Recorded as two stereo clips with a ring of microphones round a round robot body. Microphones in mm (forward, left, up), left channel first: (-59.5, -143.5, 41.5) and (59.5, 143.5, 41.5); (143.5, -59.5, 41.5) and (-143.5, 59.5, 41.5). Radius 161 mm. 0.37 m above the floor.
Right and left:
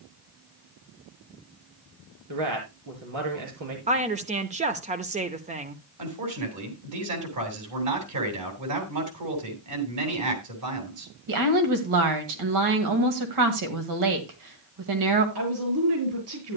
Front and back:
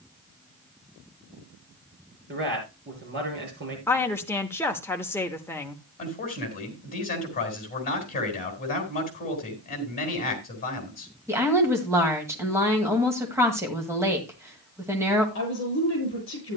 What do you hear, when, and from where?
2.3 s a man speaking: 100° left, 6 m
3.9 s a woman speaking: 50° left, 0.9 m
6.0 s a man speaking: 40° left, 4 m
11.3 s a woman speaking: 75° left, 2 m
15.3 s a woman speaking: 30° left, 6.5 m